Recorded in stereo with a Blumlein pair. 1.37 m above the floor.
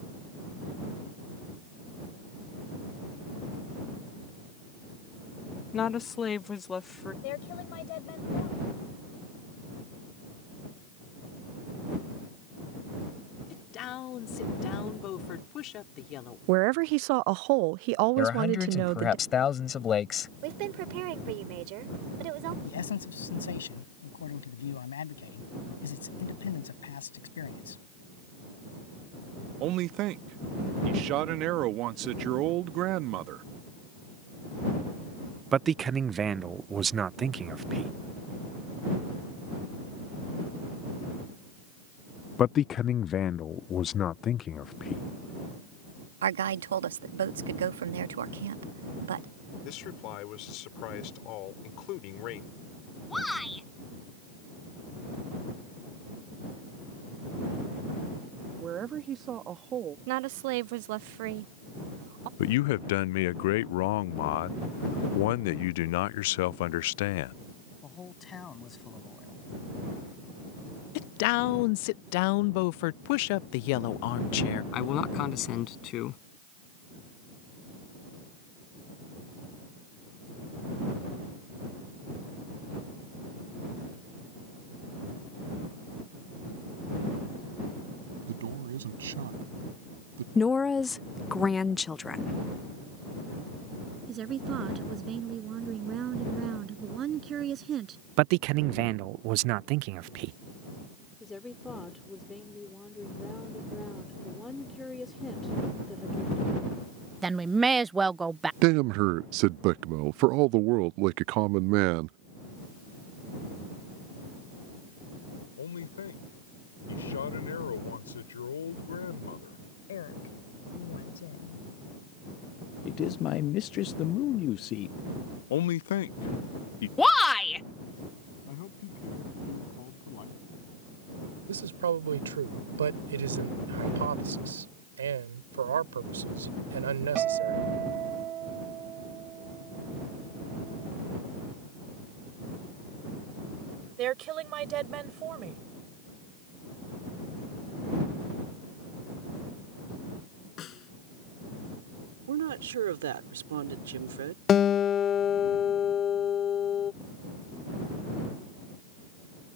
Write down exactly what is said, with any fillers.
Not a slave was left for- They're killing my dead men now. Sit down, sit down, Beaufort. Push up the yellow. Wherever he saw a hole, he always wanted to know the- There are hundreds and perhaps thousands of lakes. We've been preparing for you, Major, but it was all- The essence of sensation, according to the view I'm advocating, is its independence of past experience. Only think, he shot an arrow once at your old grandmother. But the cunning vandal was not thinking of Pete. But the cunning vandal was not thinking of Pete. Our guide told us that boats could go from there to our camp, but... This reply was a surprise to all, including Rain. Why? Wherever he saw a hole, not a slave was left free. But you have done me a great wrong, Maud, one that you do not yourself understand. The whole town was full of oil. Sit down, sit down, Beaufort. Push up the yellow armchair. I will not condescend to... The door isn't shut. Nora's grandchildren. His every thought was vainly wandering round and round the one curious hint. But the cunning vandal was not thinking of Pete. His every thought was vainly wandering round and round the one curious hint that had drifted. Then we may as well go back. Damn her, said Buckmo, for all the world like a common man. Only think, you shot an arrow once at your old grandmother. Eric. It is my mistress, the moon, you see. Only think. He... Why? I hope you can call polite. This is probably true, but it is an hypothesis, and, for our purposes, an unnecessary. They're killing my dead men for me. Not sure of that, responded Jimfred.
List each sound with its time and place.
5.7 s a woman speaking: 25° left; by 7.1 s 15° left
7.2 s a woman speaking: 45° left
13.5 s a woman speaking: 35° left
16.5 s a woman speaking: 45° right
18.2 s a man speaking: 25° left
20.4 s a woman speaking: 45° right
22.6 s a man speaking: 65° left
29.6 s a man speaking: 40° right
35.5 s a man speaking: 20° right
42.4 s a man speaking: 25° left
46.2 s a woman speaking: 65° right
49.6 s a man speaking: 40° left
53.1 s a shout: 5° left
58.6 s a woman speaking: 25° right
60.1 s a woman speaking: 50° right
62.4 s a man speaking: 50° left
67.8 s a man speaking: 20° left
71.0 s a woman speaking: 45° left
74.7 s a man speaking: 35° left
88.3 s a man speaking: 65° right
90.3 s a woman speaking: 15° left
94.1 s a woman speaking: 30° right
98.2 s a man speaking: 45° right
101.2 s a woman speaking: 10° left
107.2 s a woman speaking: 10° right
108.6 s a man speaking: 45° right
115.6 s a man speaking: 70° left
119.9 s a woman speaking: 60° left
122.8 s a man speaking: 35° left
125.5 s a man speaking: 60° left
127.0 s a shout: 10° left
128.4 s a man speaking: 50° left
131.5 s a man speaking: 65° right
137.2 s a guitar: 30° right
144.0 s a woman speaking: 35° right
150.6 s a snare drum: 30° left
152.3 s a woman speaking: 60° right
154.5 s a guitar: 25° left